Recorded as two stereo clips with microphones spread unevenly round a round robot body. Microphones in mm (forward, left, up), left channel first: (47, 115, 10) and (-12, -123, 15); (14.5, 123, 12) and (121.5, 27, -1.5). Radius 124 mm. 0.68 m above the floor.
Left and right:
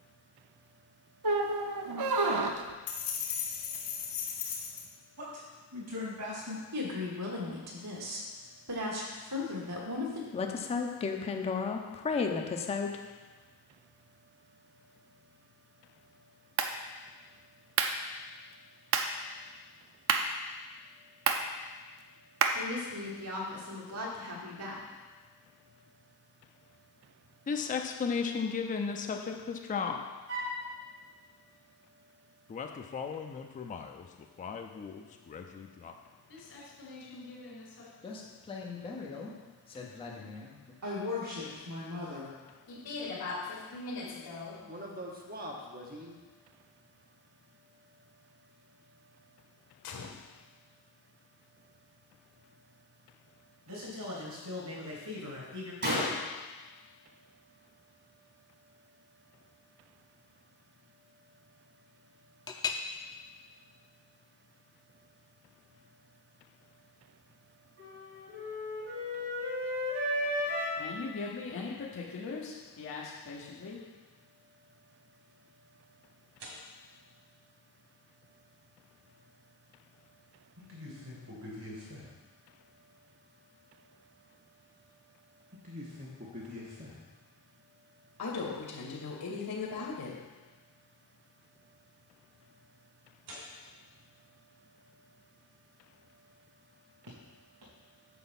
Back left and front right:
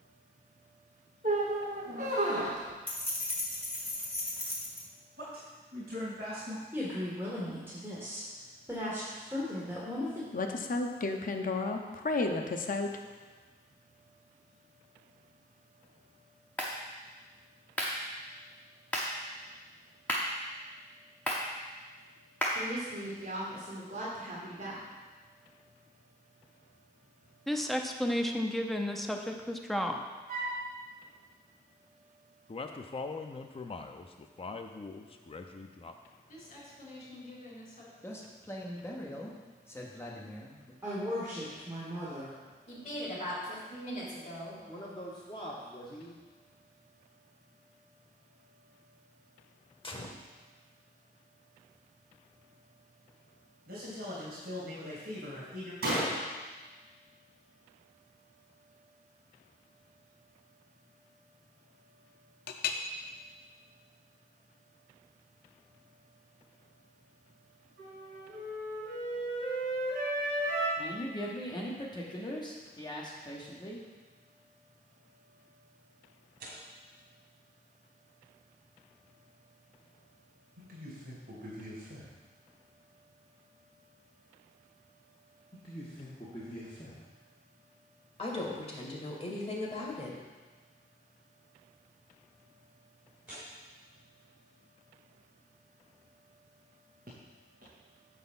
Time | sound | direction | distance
1.2 | a squeak | 100° right | 0.7 m
2.9 | keys jangling | 60° left | 3.5 m
5.2 | a man speaking | 85° right | 4.5 m
6.7 | a woman speaking | 120° right | 1.8 m
10.3 | a woman speaking | 135° left | 0.8 m
16.6 | a clap | 135° right | 0.5 m
22.6 | a woman speaking | 85° right | 2.0 m
27.5 | a woman speaking | 45° left | 0.9 m
30.3 | a flute | 80° right | 4 m
32.5 | a man speaking | 110° left | 0.5 m
36.3 | a woman speaking | 115° left | 4 m
38.0 | a man speaking | 80° left | 1.1 m
40.8 | a woman speaking | 120° right | 1.7 m
42.7 | a woman speaking | 105° left | 3.5 m
44.7 | a man speaking | 155° right | 1.1 m
49.8 | a gunshot | 85° left | 1.3 m
53.7 | a man speaking | 80° right | 3 m
55.8 | a door slam | 55° right | 3.5 m
62.5 | a clink | 150° left | 0.5 m
67.8 | a flute | 70° right | 5 m
70.8 | a man speaking | 80° left | 1.3 m
76.4 | tearing paper | 65° right | 1.8 m
80.6 | a man speaking | 70° right | 2.5 m
85.5 | a man speaking | 160° right | 1.2 m
88.2 | a woman speaking | 95° left | 2.5 m
93.3 | tearing paper | 125° right | 3 m
97.1 | footsteps | 100° right | 2.5 m